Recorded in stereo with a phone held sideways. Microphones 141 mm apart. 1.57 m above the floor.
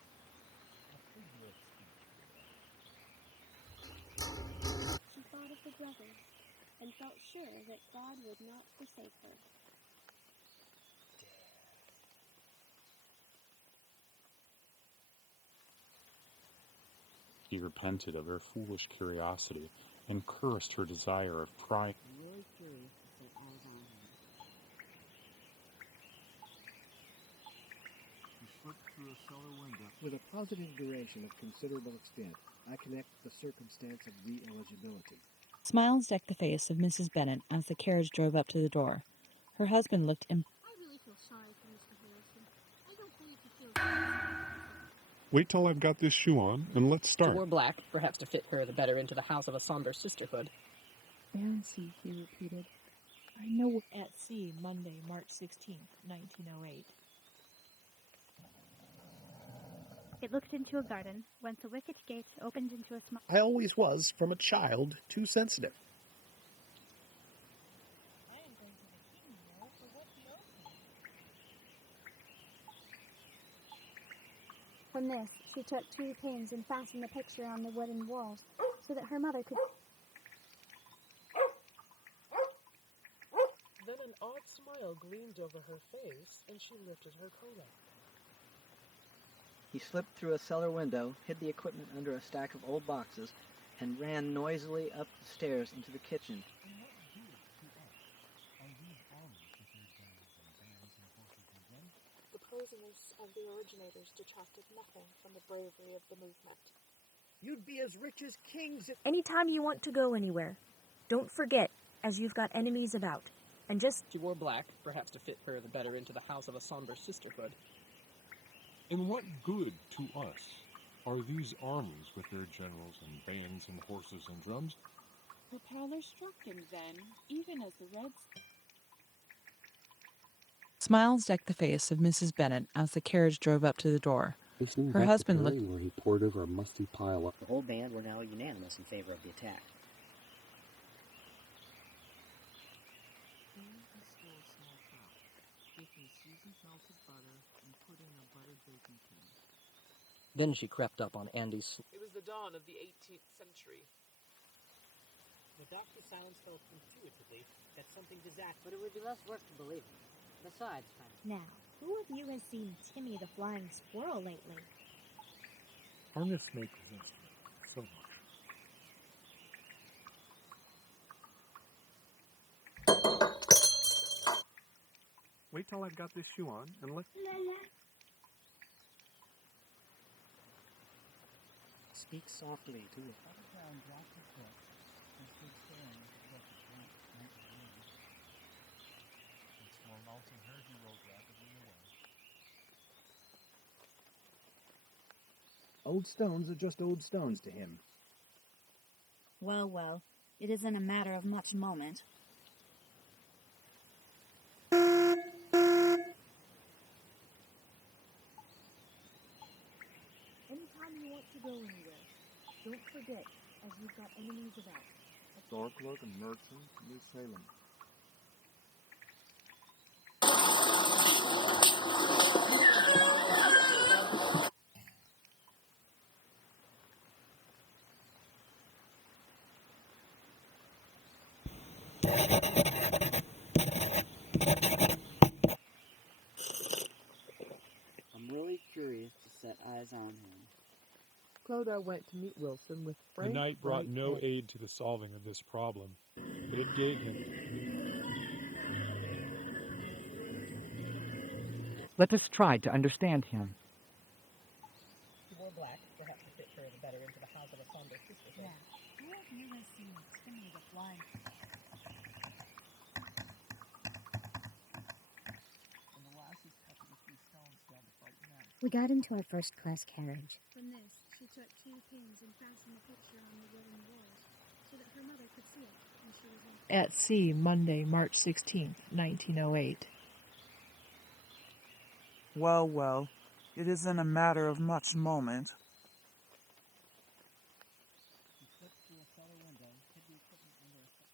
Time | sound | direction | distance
0.9 | a man speaking | 55° left (ahead or behind) | ?
3.7 | a rattle | 30° left (ahead or behind) | ?
5.1 | a woman speaking | 55° right (ahead or behind) | ?
11.2 | whispering | 70° left (ahead or behind) | ?
17.5 | a man speaking | 45° left (ahead or behind) | ?
22.0 | a man speaking | 55° left (ahead or behind) | ?
28.4 | a man speaking | centre (ahead or behind) | ?
30.0 | a man speaking | 80° left | ?
35.6 | a woman speaking | 55° left (ahead or behind) | ?
40.6 | a woman speaking | 35° left (ahead or behind) | ?
43.8 | a thud | centre (ahead or behind) | ?
45.3 | a man speaking | 65° right (ahead or behind) | ?
47.2 | a man speaking | 40° right (ahead or behind) | ?
51.3 | a woman speaking | 80° right | ?
53.9 | a woman speaking | 55° right (ahead or behind) | ?
58.4 | a sliding door | 25° left (ahead or behind) | ?
60.2 | a woman speaking | 10° right (ahead or behind) | ?
63.3 | a man speaking | 75° right (ahead or behind) | ?
68.3 | a woman speaking | 55° left (ahead or behind) | ?
74.9 | a woman speaking | 25° right (ahead or behind) | ?
78.6 | a dog barking | 55° left (ahead or behind) | ?
83.8 | a woman speaking | 45° left (ahead or behind) | ?
89.7 | a man speaking | 5° left (ahead or behind) | ?
96.6 | a man speaking | 65° left (ahead or behind) | ?
102.3 | a woman speaking | 40° left (ahead or behind) | ?
107.4 | a man speaking | 75° left (ahead or behind) | ?
109.0 | a woman speaking | 20° left (ahead or behind) | ?
114.1 | a man speaking | 45° right (ahead or behind) | ?
118.9 | a man speaking | 50° left (ahead or behind) | ?
125.5 | a woman speaking | 50° left (ahead or behind) | ?
128.4 | a guitar | 60° left (ahead or behind) | ?
130.8 | a woman speaking | 5° left (ahead or behind) | ?
134.6 | a man speaking | 45° right (ahead or behind) | ?
137.4 | a man speaking | 65° right (ahead or behind) | ?
143.5 | a woman speaking | 30° left (ahead or behind) | ?
150.3 | a man speaking | 40° left (ahead or behind) | ?
151.9 | a woman speaking | 5° right (ahead or behind) | ?
155.6 | a man speaking | 70° left (ahead or behind) | ?
158.6 | a man speaking | centre (ahead or behind) | ?
161.2 | a woman speaking | 55° right (ahead or behind) | ?
166.1 | a man speaking | 15° right (ahead or behind) | ?
172.8 | breaking glass | 30° left (ahead or behind) | ?
175.5 | a man speaking | 15° left (ahead or behind) | ?
177.2 | a child speaking | 50° left (ahead or behind) | ?
181.9 | a man speaking | 85° left | ?
183.2 | a man speaking | 75° left (ahead or behind) | ?
189.6 | a man speaking | 5° left (ahead or behind) | ?
195.8 | a man speaking | 75° left (ahead or behind) | ?
199.4 | a woman speaking | 65° left (ahead or behind) | ?
204.7 | an alarm | 20° right (ahead or behind) | ?
210.5 | a woman speaking | 30° right (ahead or behind) | ?
215.5 | a man speaking | 30° left (ahead or behind) | ?
220.2 | a baby crying | 35° left (ahead or behind) | ?
224.8 | a clunk | 80° left | ?
231.5 | writing | 50° left (ahead or behind) | ?
236.4 | a gasp | 55° left (ahead or behind) | ?
238.1 | a man speaking | 85° right | ?
241.4 | a woman speaking | 35° right (ahead or behind) | ?
243.2 | a man speaking | 45° right (ahead or behind) | ?
246.2 | singing | 65° left (ahead or behind) | ?
252.0 | a man speaking | 10° right (ahead or behind) | ?
255.3 | a man speaking | 65° left (ahead or behind) | ?
258.4 | a woman speaking | 65° left (ahead or behind) | ?
261.1 | typing on a keyboard | 20° right (ahead or behind) | ?
265.9 | a woman speaking | 20° right (ahead or behind) | ?
268.6 | a woman speaking | 80° left | ?
270.6 | a woman speaking | 85° left | ?
276.7 | a woman speaking | 65° left (ahead or behind) | ?
282.4 | a woman speaking | 20° left (ahead or behind) | ?
288.4 | a man speaking | 60° left (ahead or behind) | ?